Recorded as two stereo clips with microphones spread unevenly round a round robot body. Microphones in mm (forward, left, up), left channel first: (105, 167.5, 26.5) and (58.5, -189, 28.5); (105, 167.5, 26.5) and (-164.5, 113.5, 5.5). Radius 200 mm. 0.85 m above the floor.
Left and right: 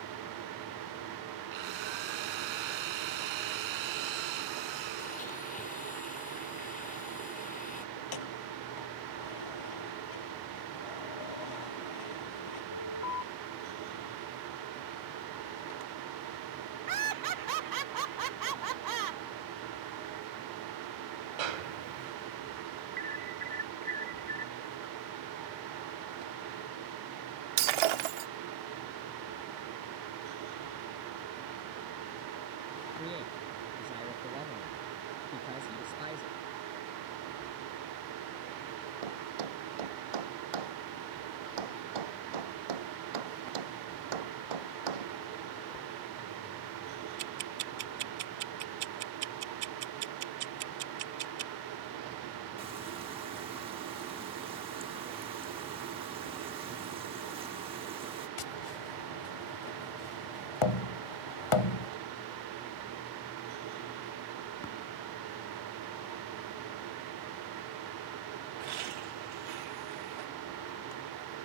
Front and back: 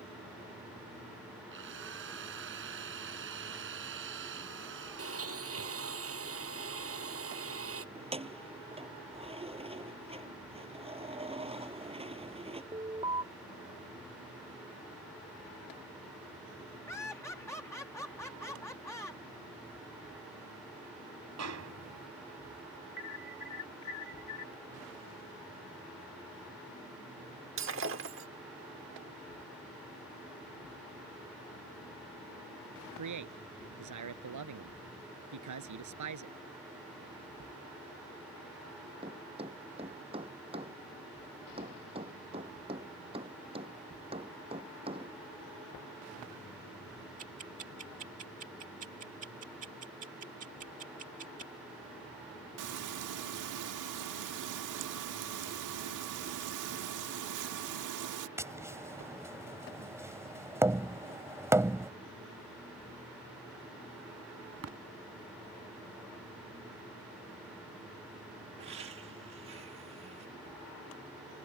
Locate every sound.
1.5 s a drill: 105° right
5.0 s a blender: 155° left
8.0 s keys jangling: 120° left
12.7 s an alarm: 120° left
16.9 s laughter: 75° right
21.4 s a snare drum: 115° right
23.0 s an alarm: 30° right
27.6 s breaking glass: 105° right
32.9 s a man speaking: 175° right
39.0 s a thud: 90° right
47.2 s ticking: 105° right
52.6 s frying: 175° right
58.4 s tapping: 110° left
64.6 s tapping: 165° left
68.6 s laughter: 115° right